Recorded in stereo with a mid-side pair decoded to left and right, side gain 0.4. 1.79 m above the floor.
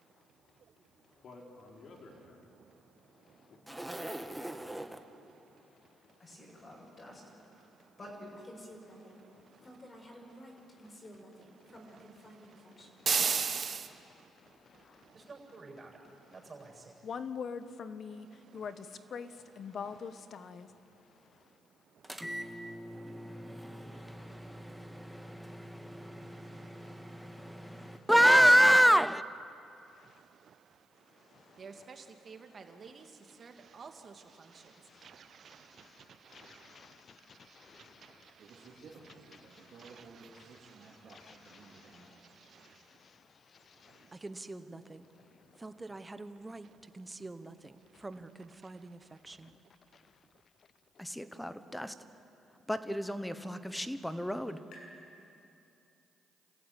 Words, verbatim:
But on the other hand, I see a cloud of dust, but it concealed nothing. I felt that I had a right to conceal nothing from her confining affection. Just don't worry about it. That's all I say. One word from me, you are disgraced in Baldur's eyes. They're especially favored by the ladies who serve at all social functions. It was the difference that the girl only exists from that brought up the I concealed nothing. Felt that I had a right to conceal nothing from her confiding affection. I see a cloud of dust, but it is only a flock of sheep on the road.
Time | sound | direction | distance
1.2 | a man speaking | 60° left | 4.5 m
3.7 | a zipper | straight ahead | 1.5 m
6.2 | a man speaking | 40° left | 8.5 m
8.4 | a woman speaking | 35° left | 5.5 m
13.1 | frying | 45° right | 1.4 m
15.1 | a man speaking | 30° right | 8 m
17.0 | a woman speaking | 60° left | 1.2 m
22.0 | a microwave | 5° left | 1.8 m
28.1 | a scream | 5° left | 0.7 m
31.6 | a woman speaking | 40° right | 2.5 m
38.4 | a man speaking | 55° right | 4 m
44.1 | a woman speaking | 15° right | 1.3 m
51.0 | a man speaking | 10° left | 1.2 m
54.7 | tapping | 70° left | 7.5 m